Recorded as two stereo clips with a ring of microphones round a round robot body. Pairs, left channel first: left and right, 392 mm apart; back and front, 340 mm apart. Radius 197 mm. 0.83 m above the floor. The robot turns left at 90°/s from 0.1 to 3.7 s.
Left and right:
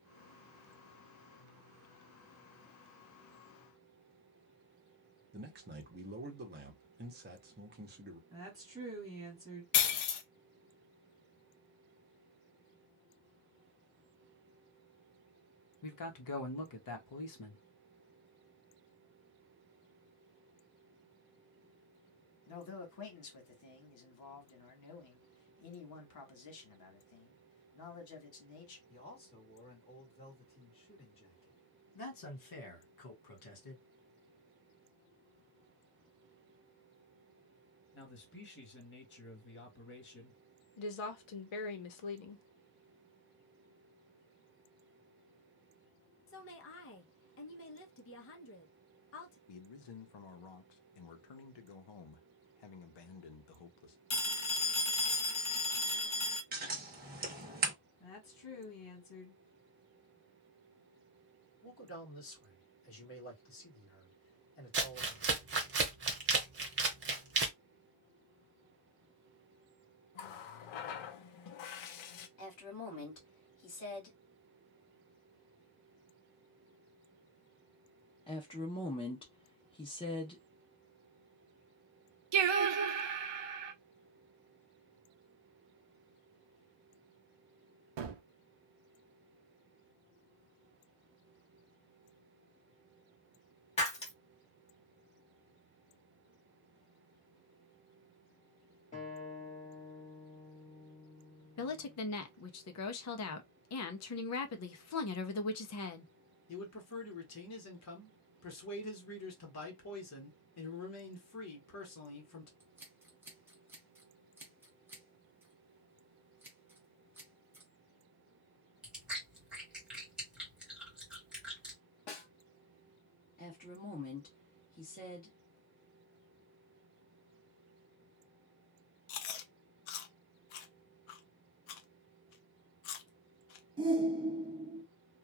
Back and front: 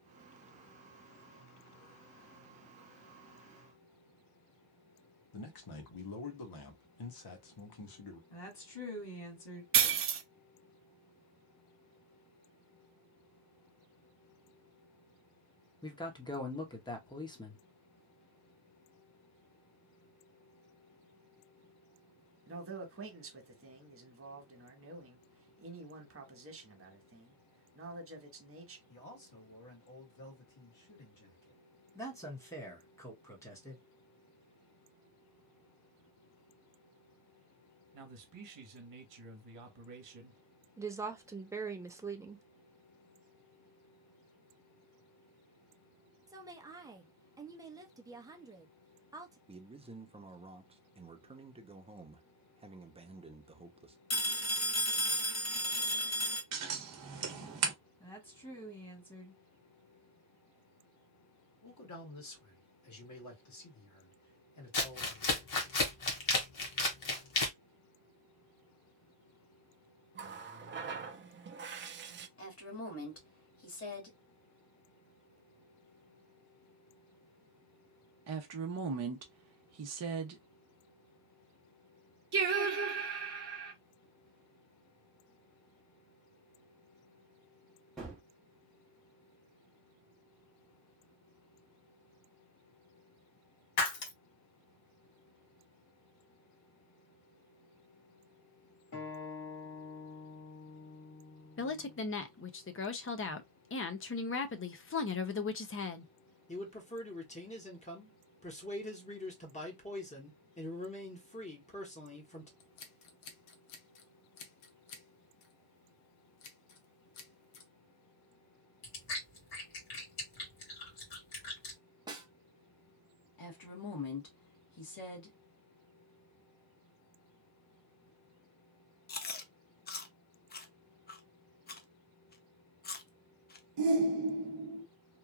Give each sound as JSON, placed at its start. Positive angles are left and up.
{"t": 5.3, "sound": "a man speaking", "azimuth_deg": -155, "distance_m": 0.8}
{"t": 8.3, "sound": "a woman speaking", "azimuth_deg": -170, "distance_m": 1.9}
{"t": 9.7, "sound": "breaking glass", "azimuth_deg": 55, "distance_m": 0.7}
{"t": 15.8, "sound": "a man speaking", "azimuth_deg": 105, "distance_m": 1.0}
{"t": 22.5, "sound": "a man speaking", "azimuth_deg": 50, "distance_m": 1.2}
{"t": 28.9, "sound": "a man speaking", "azimuth_deg": 165, "distance_m": 1.7}
{"t": 31.9, "sound": "a man speaking", "azimuth_deg": 100, "distance_m": 1.5}
{"t": 37.9, "sound": "a man speaking", "azimuth_deg": 25, "distance_m": 1.3}
{"t": 40.8, "sound": "a woman speaking", "azimuth_deg": 80, "distance_m": 0.9}
{"t": 46.3, "sound": "a woman speaking", "azimuth_deg": 70, "distance_m": 0.8}
{"t": 49.5, "sound": "a man speaking", "azimuth_deg": 75, "distance_m": 0.8}
{"t": 54.1, "sound": "a phone ringing", "azimuth_deg": 135, "distance_m": 1.9}
{"t": 56.5, "sound": "scissors", "azimuth_deg": -25, "distance_m": 0.9}
{"t": 58.0, "sound": "a woman speaking", "azimuth_deg": 105, "distance_m": 1.5}
{"t": 61.6, "sound": "a man speaking", "azimuth_deg": 145, "distance_m": 1.6}
{"t": 64.7, "sound": "crumpling", "azimuth_deg": -150, "distance_m": 0.9}
{"t": 70.2, "sound": "a running tap", "azimuth_deg": 60, "distance_m": 0.6}
{"t": 72.4, "sound": "a woman speaking", "azimuth_deg": 130, "distance_m": 1.8}
{"t": 78.3, "sound": "a woman speaking", "azimuth_deg": 15, "distance_m": 0.7}
{"t": 82.3, "sound": "singing", "azimuth_deg": -65, "distance_m": 0.7}
{"t": 88.0, "sound": "a gunshot", "azimuth_deg": -90, "distance_m": 0.6}
{"t": 93.8, "sound": "breaking glass", "azimuth_deg": 165, "distance_m": 1.2}
{"t": 98.9, "sound": "a guitar", "azimuth_deg": 160, "distance_m": 1.8}
{"t": 101.6, "sound": "a woman speaking", "azimuth_deg": 130, "distance_m": 0.7}
{"t": 106.5, "sound": "a man speaking", "azimuth_deg": 120, "distance_m": 1.3}
{"t": 112.6, "sound": "scissors", "azimuth_deg": -175, "distance_m": 0.7}
{"t": 118.8, "sound": "chewing", "azimuth_deg": 180, "distance_m": 1.9}
{"t": 122.1, "sound": "a snare drum", "azimuth_deg": 80, "distance_m": 1.2}
{"t": 123.4, "sound": "a woman speaking", "azimuth_deg": 160, "distance_m": 1.2}
{"t": 129.1, "sound": "chewing", "azimuth_deg": 115, "distance_m": 0.6}
{"t": 133.8, "sound": "a shout", "azimuth_deg": -15, "distance_m": 0.6}